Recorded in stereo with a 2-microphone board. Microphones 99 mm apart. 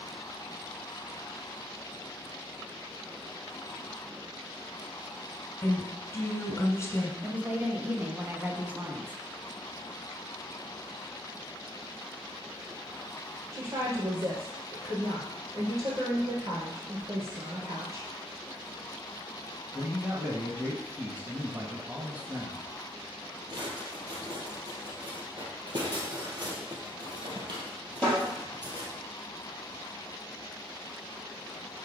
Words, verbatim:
And do you understand? It was late in the evening when I read these lines. She tried to resist, but could not, and he took her into the cottage and placed her on a couch. When he got ready a great feast and invited all his friends.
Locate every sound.
5.6 s a woman speaking: 25° left (ahead or behind), 1.7 m
7.2 s a woman speaking: 20° right (ahead or behind), 1.1 m
13.5 s a woman speaking: 30° right (ahead or behind), 3.5 m
19.7 s a man speaking: 20° right (ahead or behind), 1.5 m
23.5 s a drawer: 45° right (ahead or behind), 2.0 m
28.0 s a snare drum: 10° left (ahead or behind), 3.5 m